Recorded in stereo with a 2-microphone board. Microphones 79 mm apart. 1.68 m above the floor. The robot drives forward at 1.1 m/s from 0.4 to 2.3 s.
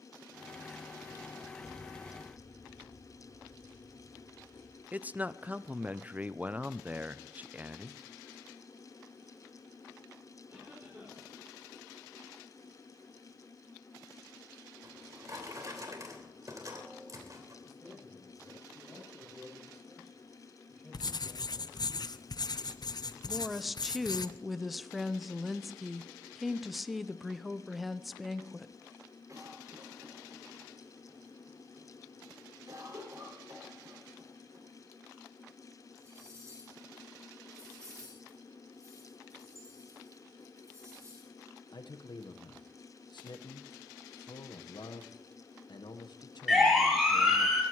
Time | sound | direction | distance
1.6 | an explosion | 60° left (ahead or behind) | 5 m
4.9 | a man speaking | 20° right (ahead or behind) | 0.5 m
10.5 | a cough | 20° right (ahead or behind) | 5.5 m
14.8 | a drawer | 45° right (ahead or behind) | 3 m
17.6 | a man speaking | 5° left (ahead or behind) | 9 m
20.9 | writing | 55° left (ahead or behind) | 0.7 m
23.3 | a woman speaking | centre (ahead or behind) | 0.8 m
29.3 | a cough | 45° right (ahead or behind) | 6.5 m
36.0 | cutlery clinking | 40° right (ahead or behind) | 6 m
41.7 | a man speaking | 70° left (ahead or behind) | 1.2 m
46.5 | a siren | centre (ahead or behind) | 5.5 m